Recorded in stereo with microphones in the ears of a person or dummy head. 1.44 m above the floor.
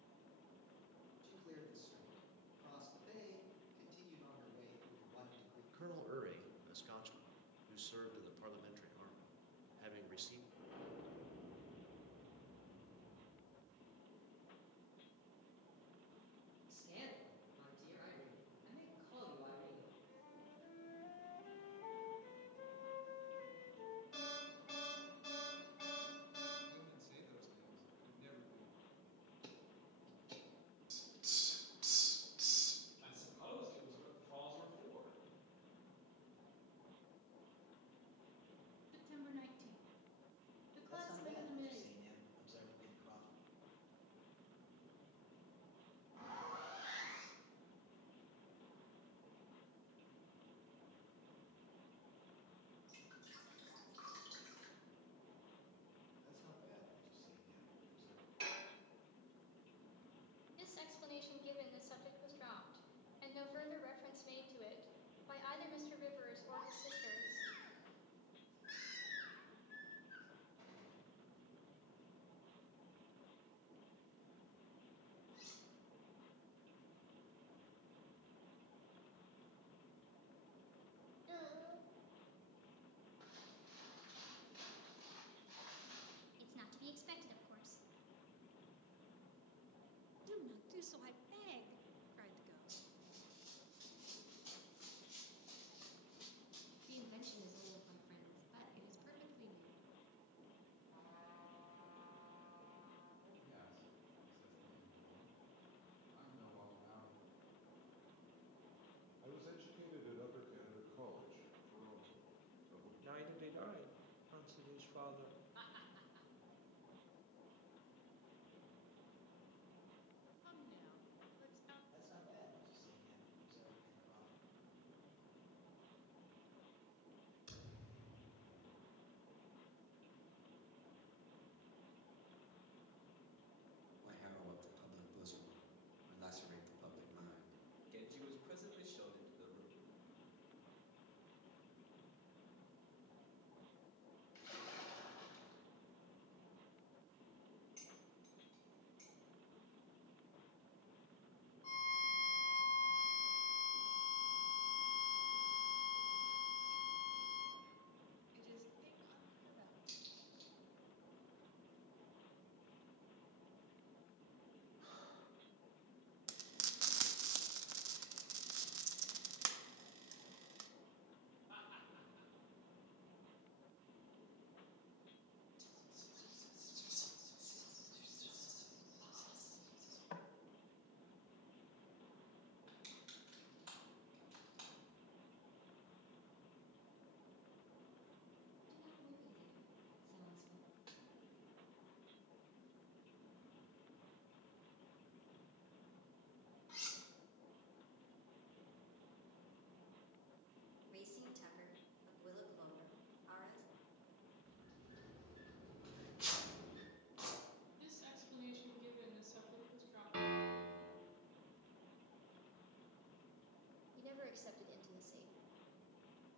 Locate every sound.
1.2 s a man speaking: 40° right (ahead or behind), 3.5 m
5.7 s a man speaking: 65° right (ahead or behind), 0.8 m
10.5 s an explosion: 10° right (ahead or behind), 1.8 m
16.7 s a man speaking: 35° right (ahead or behind), 1.9 m
20.1 s a flute: 35° left (ahead or behind), 0.7 m
24.1 s an alarm: 5° right (ahead or behind), 3 m
26.7 s a man speaking: 70° right (ahead or behind), 1.9 m
29.4 s ticking: 20° right (ahead or behind), 0.9 m
30.9 s a hiss: 60° right (ahead or behind), 1.4 m
33.0 s a man speaking: 25° right (ahead or behind), 3.5 m
38.9 s a woman speaking: 40° right (ahead or behind), 1.8 m
40.9 s a man speaking: 15° right (ahead or behind), 2 m
46.1 s a zipper: 35° right (ahead or behind), 1.7 m
52.9 s dripping: 20° right (ahead or behind), 2 m
56.2 s a man speaking: 5° left (ahead or behind), 3.5 m
58.4 s dishes clattering: 25° right (ahead or behind), 0.9 m
60.6 s a woman speaking: 25° left (ahead or behind), 1.1 m
66.5 s a baby crying: 15° left (ahead or behind), 1.4 m
70.6 s a gunshot: 25° right (ahead or behind), 2.5 m
75.3 s cutlery clinking: 30° left (ahead or behind), 1.3 m
81.3 s a child speaking: 25° right (ahead or behind), 0.7 m
83.2 s footsteps: 35° right (ahead or behind), 1.8 m; by 86.2 s 25° right (ahead or behind), 4 m
86.4 s a woman speaking: 55° right (ahead or behind), 0.6 m
90.3 s a woman speaking: 60° right (ahead or behind), 0.5 m
92.7 s running footsteps: 50° right (ahead or behind), 2.5 m; by 97.9 s 15° left (ahead or behind), 2.5 m
96.9 s a woman speaking: 65° right (ahead or behind), 1.4 m
100.9 s a trumpet: 40° right (ahead or behind), 2.5 m
103.2 s a man speaking: 25° right (ahead or behind), 4 m
109.2 s a man speaking: 30° right (ahead or behind), 0.9 m
113.0 s a woman speaking: 45° right (ahead or behind), 0.6 m
115.5 s laughter: 65° right (ahead or behind), 0.7 m
120.4 s a woman speaking: 60° left (ahead or behind), 0.7 m
121.9 s a man speaking: 10° right (ahead or behind), 3.5 m
127.5 s a thud: 50° right (ahead or behind), 3.5 m
134.0 s a man speaking: 75° right (ahead or behind), 1.4 m
137.9 s a man speaking: 50° right (ahead or behind), 1.6 m
144.3 s a splash: 15° left (ahead or behind), 1.6 m
147.8 s cutlery clinking: 25° right (ahead or behind), 0.9 m
151.6 s a violin: 30° left (ahead or behind), 0.7 m
158.3 s a woman speaking: 50° right (ahead or behind), 0.9 m
159.9 s a crack: 30° right (ahead or behind), 1.7 m
164.8 s breathing: 60° right (ahead or behind), 1.3 m
166.3 s frying: 80° right, 0.6 m
171.5 s laughter: 20° right (ahead or behind), 3 m
175.6 s whispering: 25° right (ahead or behind), 1.5 m
180.1 s knocking: 40° left (ahead or behind), 0.8 m
182.7 s crushing: 40° right (ahead or behind), 2.5 m
188.7 s a woman speaking: 50° right (ahead or behind), 1.4 m
190.9 s a snare drum: 30° right (ahead or behind), 0.7 m
196.7 s cutlery clinking: 10° left (ahead or behind), 1.1 m
200.9 s a woman speaking: 70° right (ahead or behind), 1.7 m
204.4 s a sliding door: 25° right (ahead or behind), 1.5 m
205.8 s tearing paper: 5° right (ahead or behind), 3.5 m
207.8 s a woman speaking: 60° right (ahead or behind), 2.5 m
210.1 s a piano: 80° right, 1.5 m
214.0 s a woman speaking: 30° right (ahead or behind), 0.6 m